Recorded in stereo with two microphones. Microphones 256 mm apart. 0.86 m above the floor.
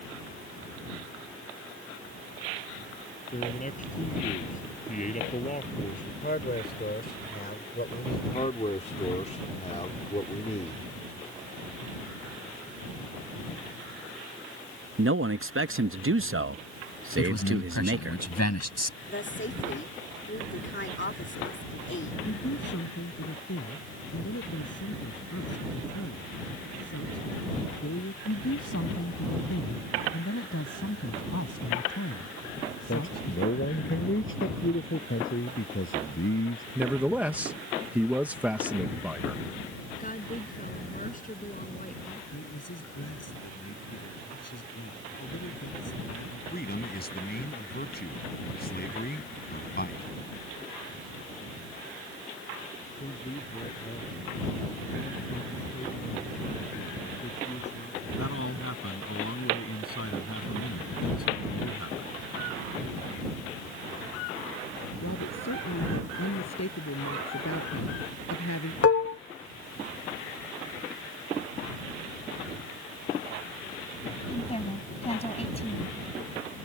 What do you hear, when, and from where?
3.3 s a man speaking: 30° left (ahead or behind)
6.2 s a man speaking: 40° left (ahead or behind)
8.3 s a man speaking: 25° left (ahead or behind)
15.0 s a man speaking: 55° right (ahead or behind)
17.2 s a man speaking: 80° left
19.1 s a woman speaking: 45° left (ahead or behind)
22.2 s a man speaking: 70° left (ahead or behind)
28.2 s a man speaking: 70° left (ahead or behind)
32.9 s a man speaking: 50° left (ahead or behind)
36.8 s a man speaking: 5° right (ahead or behind)
40.0 s a woman speaking: 30° left (ahead or behind)
42.3 s a man speaking: 75° left (ahead or behind)
46.5 s a man speaking: 40° left (ahead or behind)
53.0 s a man speaking: 25° left (ahead or behind)
58.2 s a man speaking: 60° left (ahead or behind)
65.0 s a woman speaking: 80° left
68.8 s dishes clattering: 65° left (ahead or behind)
74.3 s a woman speaking: 25° left (ahead or behind)